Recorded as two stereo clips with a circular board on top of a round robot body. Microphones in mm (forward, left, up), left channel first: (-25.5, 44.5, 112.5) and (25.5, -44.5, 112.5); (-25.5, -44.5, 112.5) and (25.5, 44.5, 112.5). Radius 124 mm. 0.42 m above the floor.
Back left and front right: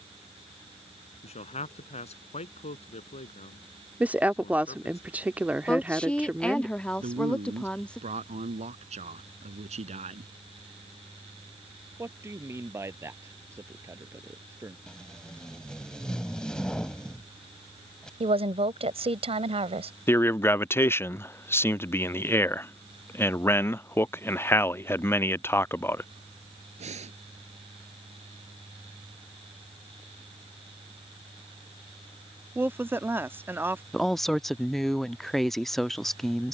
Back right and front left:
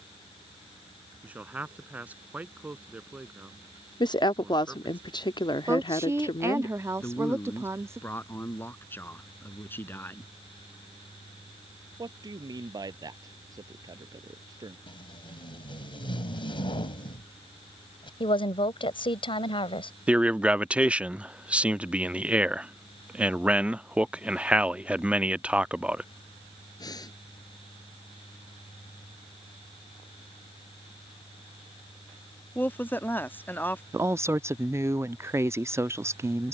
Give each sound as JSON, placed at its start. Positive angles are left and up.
{"t": 1.2, "sound": "a man speaking", "azimuth_deg": 135}
{"t": 4.0, "sound": "a woman speaking", "azimuth_deg": -130}
{"t": 5.7, "sound": "a woman speaking", "azimuth_deg": 55}
{"t": 7.0, "sound": "a man speaking", "azimuth_deg": -50}
{"t": 12.0, "sound": "a man speaking", "azimuth_deg": 5}
{"t": 14.9, "sound": "tape being pulled", "azimuth_deg": -155}
{"t": 18.2, "sound": "a woman speaking", "azimuth_deg": -85}
{"t": 20.1, "sound": "a man speaking", "azimuth_deg": 120}
{"t": 26.8, "sound": "breathing", "azimuth_deg": -65}
{"t": 32.5, "sound": "a woman speaking", "azimuth_deg": -85}
{"t": 33.9, "sound": "a woman speaking", "azimuth_deg": 35}